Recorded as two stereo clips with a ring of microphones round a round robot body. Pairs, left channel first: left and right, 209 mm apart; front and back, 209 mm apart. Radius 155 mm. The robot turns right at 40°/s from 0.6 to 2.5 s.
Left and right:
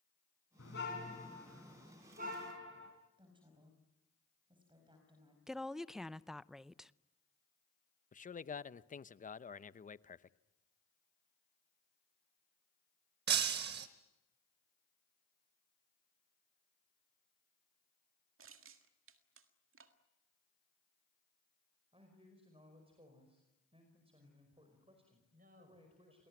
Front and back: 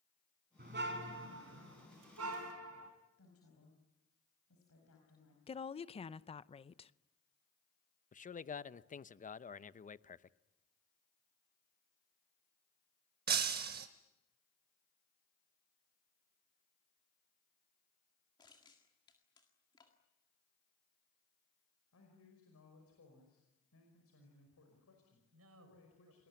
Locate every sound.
0.6 s a car horn: 140° left, 3.5 m; by 2.9 s 145° right, 3.5 m
3.2 s a woman speaking: 25° right, 5 m
5.5 s a woman speaking: 5° right, 0.6 m
8.1 s a man speaking: 45° left, 0.9 m
13.3 s breaking glass: 130° right, 0.8 m
18.4 s crushing: 75° right, 1.8 m
21.9 s a man speaking: 25° right, 5.5 m
25.3 s a man speaking: 155° right, 4 m